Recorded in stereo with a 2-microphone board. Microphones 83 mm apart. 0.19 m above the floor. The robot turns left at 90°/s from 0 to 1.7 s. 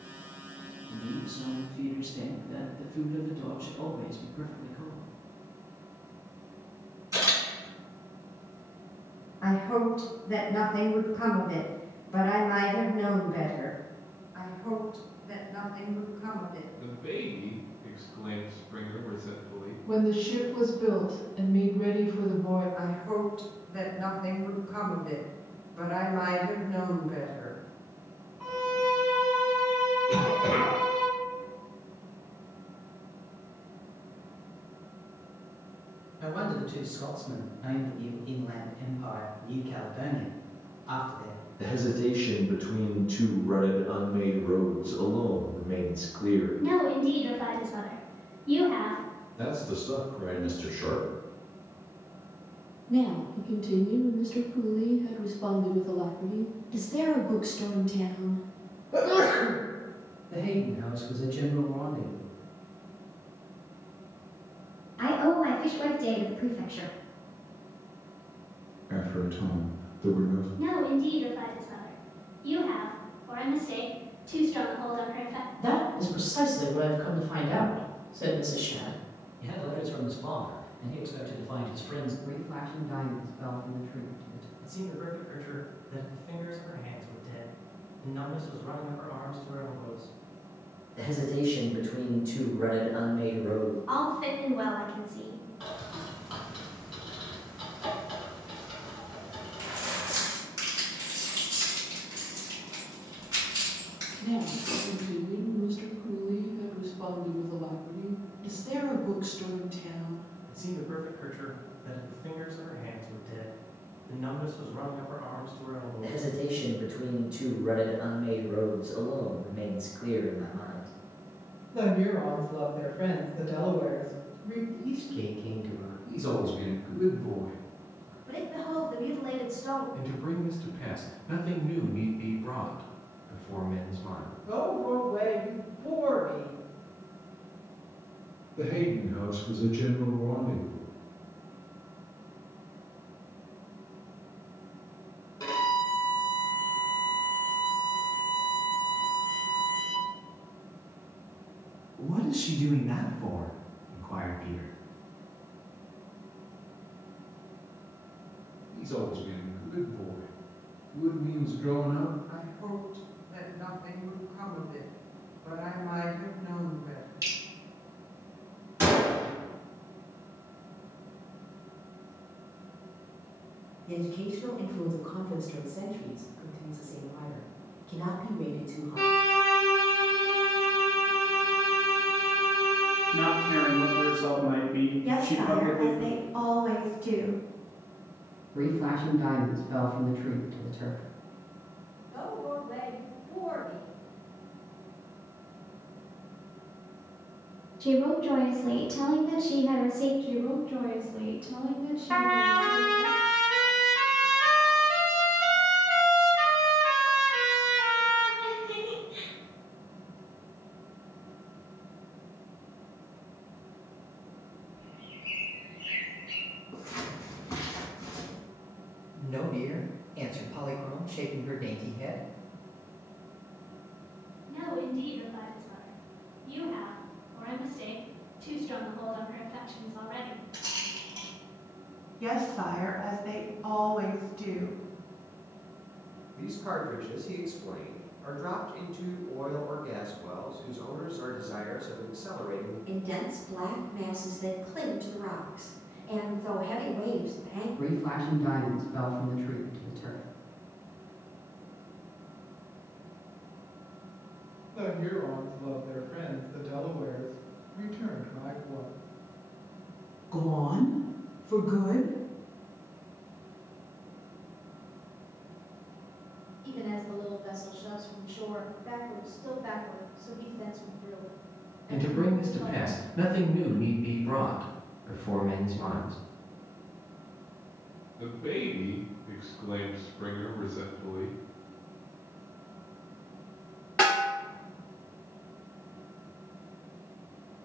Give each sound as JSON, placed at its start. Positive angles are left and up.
{"t": 0.9, "sound": "a man speaking", "side_deg": 5, "distance_m": 1.8}
{"t": 7.1, "sound": "a camera shutter", "side_deg": -35, "distance_m": 1.9}
{"t": 9.4, "sound": "a woman speaking", "side_deg": 25, "distance_m": 1.0}
{"t": 14.3, "sound": "a woman speaking", "side_deg": -10, "distance_m": 1.7}
{"t": 16.8, "sound": "a man speaking", "side_deg": -10, "distance_m": 1.5}
{"t": 19.9, "sound": "a woman speaking", "side_deg": 5, "distance_m": 1.4}
{"t": 22.8, "sound": "a woman speaking", "side_deg": -10, "distance_m": 2.0}
{"t": 28.4, "sound": "a violin", "side_deg": -10, "distance_m": 1.9}
{"t": 30.1, "sound": "a cough", "side_deg": 0, "distance_m": 1.9}
{"t": 36.2, "sound": "a man speaking", "side_deg": -15, "distance_m": 1.9}
{"t": 41.6, "sound": "a man speaking", "side_deg": 15, "distance_m": 1.2}
{"t": 46.6, "sound": "a woman speaking", "side_deg": -15, "distance_m": 1.1}
{"t": 49.4, "sound": "a man speaking", "side_deg": -15, "distance_m": 1.0}
{"t": 52.9, "sound": "a woman speaking", "side_deg": 10, "distance_m": 1.0}
{"t": 58.9, "sound": "a sneeze", "side_deg": -10, "distance_m": 1.1}
{"t": 60.3, "sound": "a man speaking", "side_deg": 15, "distance_m": 1.4}
{"t": 65.0, "sound": "a woman speaking", "side_deg": 20, "distance_m": 1.1}
{"t": 68.9, "sound": "a man speaking", "side_deg": -25, "distance_m": 1.1}
{"t": 70.6, "sound": "a woman speaking", "side_deg": -25, "distance_m": 1.1}
{"t": 75.6, "sound": "a woman speaking", "side_deg": -35, "distance_m": 1.7}
{"t": 79.4, "sound": "a man speaking", "side_deg": 15, "distance_m": 1.8}
{"t": 82.2, "sound": "a man speaking", "side_deg": -5, "distance_m": 1.6}
{"t": 84.6, "sound": "a man speaking", "side_deg": -5, "distance_m": 1.9}
{"t": 91.0, "sound": "a man speaking", "side_deg": -25, "distance_m": 1.8}
{"t": 93.9, "sound": "a woman speaking", "side_deg": -15, "distance_m": 2.0}
{"t": 95.6, "sound": "a bird", "side_deg": -5, "distance_m": 1.7}
{"t": 99.6, "sound": "keys jangling", "side_deg": -40, "distance_m": 1.2}
{"t": 104.2, "sound": "a woman speaking", "side_deg": -25, "distance_m": 1.2}
{"t": 110.5, "sound": "a man speaking", "side_deg": -20, "distance_m": 1.1}
{"t": 116.0, "sound": "a man speaking", "side_deg": -15, "distance_m": 1.0}
{"t": 121.7, "sound": "a woman speaking", "side_deg": -25, "distance_m": 1.9}
{"t": 124.7, "sound": "a man speaking", "side_deg": -10, "distance_m": 1.1}
{"t": 126.0, "sound": "a man speaking", "side_deg": -30, "distance_m": 1.7}
{"t": 128.3, "sound": "a woman speaking", "side_deg": -35, "distance_m": 1.8}
{"t": 129.9, "sound": "a man speaking", "side_deg": 15, "distance_m": 1.3}
{"t": 134.5, "sound": "a woman speaking", "side_deg": -20, "distance_m": 1.6}
{"t": 138.6, "sound": "a man speaking", "side_deg": -40, "distance_m": 1.3}
{"t": 145.4, "sound": "a violin", "side_deg": 50, "distance_m": 0.6}
{"t": 152.0, "sound": "a man speaking", "side_deg": 0, "distance_m": 1.2}
{"t": 158.7, "sound": "a man speaking", "side_deg": -15, "distance_m": 1.6}
{"t": 162.3, "sound": "a woman speaking", "side_deg": -30, "distance_m": 1.4}
{"t": 167.2, "sound": "dripping", "side_deg": -40, "distance_m": 0.9}
{"t": 168.8, "sound": "a gunshot", "side_deg": -25, "distance_m": 1.1}
{"t": 173.9, "sound": "a woman speaking", "side_deg": 25, "distance_m": 1.3}
{"t": 179.0, "sound": "a violin", "side_deg": 45, "distance_m": 0.6}
{"t": 183.1, "sound": "a man speaking", "side_deg": -35, "distance_m": 1.9}
{"t": 185.0, "sound": "a woman speaking", "side_deg": -20, "distance_m": 1.2}
{"t": 188.5, "sound": "a man speaking", "side_deg": -45, "distance_m": 1.7}
{"t": 192.1, "sound": "a woman speaking", "side_deg": 15, "distance_m": 1.0}
{"t": 197.8, "sound": "a woman speaking", "side_deg": 10, "distance_m": 1.2}
{"t": 200.2, "sound": "a woman speaking", "side_deg": -15, "distance_m": 1.1}
{"t": 202.1, "sound": "a trumpet", "side_deg": -5, "distance_m": 0.5}
{"t": 208.4, "sound": "a giggle", "side_deg": -25, "distance_m": 1.7}
{"t": 214.8, "sound": "a bird", "side_deg": -65, "distance_m": 0.5}
{"t": 216.7, "sound": "scissors", "side_deg": 40, "distance_m": 0.9}
{"t": 219.1, "sound": "a man speaking", "side_deg": -25, "distance_m": 1.4}
{"t": 224.5, "sound": "a woman speaking", "side_deg": -20, "distance_m": 1.6}
{"t": 230.5, "sound": "a rattle", "side_deg": -60, "distance_m": 0.7}
{"t": 232.2, "sound": "a woman speaking", "side_deg": -10, "distance_m": 1.4}
{"t": 236.4, "sound": "a man speaking", "side_deg": -5, "distance_m": 1.4}
{"t": 242.9, "sound": "a woman speaking", "side_deg": -25, "distance_m": 1.1}
{"t": 247.8, "sound": "a man speaking", "side_deg": 10, "distance_m": 1.9}
{"t": 254.7, "sound": "a woman speaking", "side_deg": -10, "distance_m": 1.6}
{"t": 260.3, "sound": "a woman speaking", "side_deg": 25, "distance_m": 1.0}
{"t": 266.6, "sound": "a woman speaking", "side_deg": -35, "distance_m": 1.5}
{"t": 271.9, "sound": "a man speaking", "side_deg": 25, "distance_m": 1.4}
{"t": 278.2, "sound": "a man speaking", "side_deg": 30, "distance_m": 1.4}
{"t": 284.0, "sound": "a snare drum", "side_deg": 15, "distance_m": 1.2}